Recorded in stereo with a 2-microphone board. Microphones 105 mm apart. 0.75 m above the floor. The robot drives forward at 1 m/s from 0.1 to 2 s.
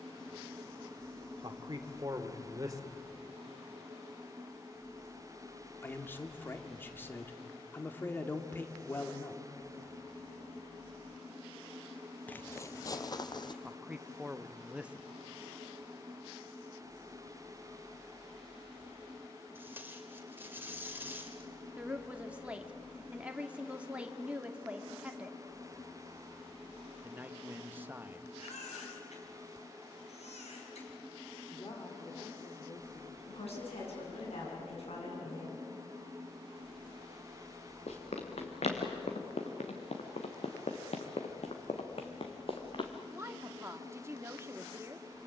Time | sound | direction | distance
1.4 | a man speaking | 40° right (ahead or behind) | 1.8 m
5.8 | a man speaking | 20° left (ahead or behind) | 1.7 m
12.3 | footsteps | 15° left (ahead or behind) | 0.8 m
13.6 | a man speaking | 10° right (ahead or behind) | 0.7 m
19.6 | tape being pulled | 20° right (ahead or behind) | 2.5 m
21.8 | a woman speaking | 10° right (ahead or behind) | 1.9 m
27.0 | a man speaking | 15° right (ahead or behind) | 1.0 m
28.4 | a baby crying | 85° left | 4.5 m
31.5 | a woman speaking | 40° left (ahead or behind) | 2.5 m
33.3 | a woman speaking | 70° left (ahead or behind) | 8.5 m
37.9 | running footsteps | 75° left (ahead or behind) | 3.5 m
43.1 | a woman speaking | 25° right (ahead or behind) | 1.1 m